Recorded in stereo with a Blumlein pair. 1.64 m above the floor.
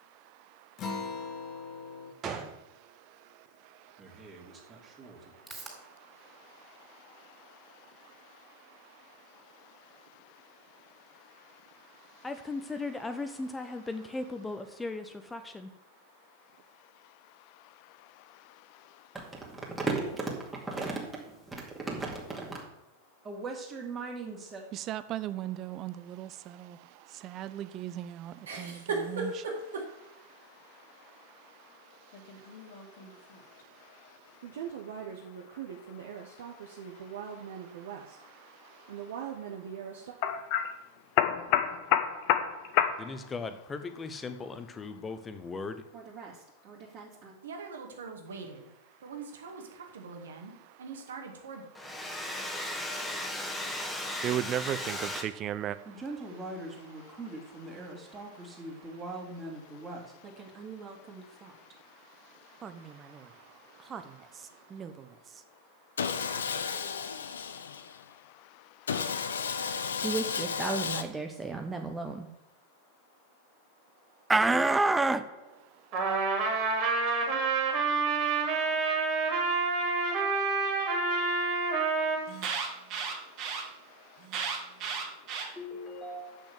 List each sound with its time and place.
0.8 s a guitar: 35° left, 1.4 m
2.2 s a gunshot: 30° right, 1.5 m
4.0 s a man speaking: 25° right, 3 m
5.5 s a pop: 10° right, 3.5 m
12.2 s a woman speaking: 10° left, 0.7 m
19.1 s crumpling: 15° right, 2.5 m
23.2 s a woman speaking: 20° right, 2.5 m
24.7 s a woman speaking: 35° right, 0.6 m
28.5 s a giggle: 65° right, 3 m
32.1 s a woman speaking: 55° left, 1.9 m
34.4 s a woman speaking: 60° right, 1.1 m
40.2 s hammering: 45° left, 1.0 m
43.0 s a man speaking: 20° left, 1.0 m
45.9 s a woman speaking: 35° right, 2.5 m
47.4 s a woman speaking: 65° right, 2 m
51.8 s a hair dryer: 10° left, 1.5 m
54.2 s a man speaking: 30° right, 0.5 m
55.9 s a woman speaking: 20° right, 3.5 m
60.2 s a woman speaking: 30° right, 2.5 m
62.6 s a woman speaking: 25° right, 1.0 m
66.0 s sawing: 65° left, 0.7 m
70.0 s a woman speaking: 10° right, 0.9 m
74.3 s a shout: 10° right, 0.6 m
75.9 s a trumpet: 40° right, 3 m
82.3 s an alarm: 40° right, 2 m
85.5 s a ringtone: 5° left, 2.5 m